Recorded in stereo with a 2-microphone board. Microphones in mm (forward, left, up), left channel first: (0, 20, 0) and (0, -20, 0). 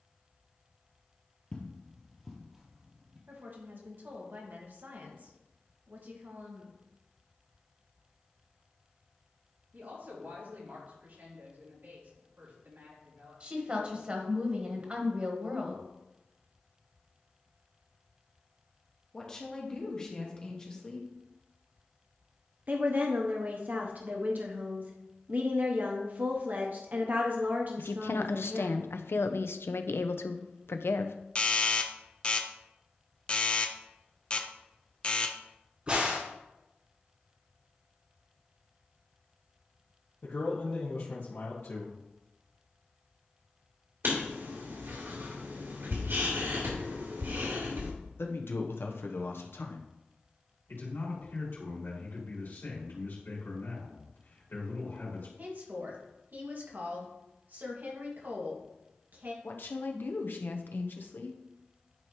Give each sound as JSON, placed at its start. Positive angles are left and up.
{"t": 1.5, "sound": "footsteps", "side_deg": 25, "distance_m": 1.8}
{"t": 3.3, "sound": "a woman speaking", "side_deg": -55, "distance_m": 1.9}
{"t": 9.7, "sound": "a woman speaking", "side_deg": -60, "distance_m": 3.5}
{"t": 13.4, "sound": "a woman speaking", "side_deg": -35, "distance_m": 1.2}
{"t": 19.1, "sound": "a woman speaking", "side_deg": 15, "distance_m": 1.7}
{"t": 22.7, "sound": "a woman speaking", "side_deg": -45, "distance_m": 0.8}
{"t": 27.8, "sound": "a woman speaking", "side_deg": 80, "distance_m": 0.6}
{"t": 31.4, "sound": "a doorbell", "side_deg": 30, "distance_m": 0.6}
{"t": 35.9, "sound": "a crack", "side_deg": -30, "distance_m": 3.5}
{"t": 40.2, "sound": "a man speaking", "side_deg": 75, "distance_m": 1.9}
{"t": 44.0, "sound": "writing", "side_deg": -80, "distance_m": 3.0}
{"t": 48.2, "sound": "a man speaking", "side_deg": 75, "distance_m": 0.9}
{"t": 50.7, "sound": "a man speaking", "side_deg": 65, "distance_m": 4.0}
{"t": 55.4, "sound": "a woman speaking", "side_deg": -50, "distance_m": 2.0}
{"t": 59.4, "sound": "a woman speaking", "side_deg": 60, "distance_m": 1.0}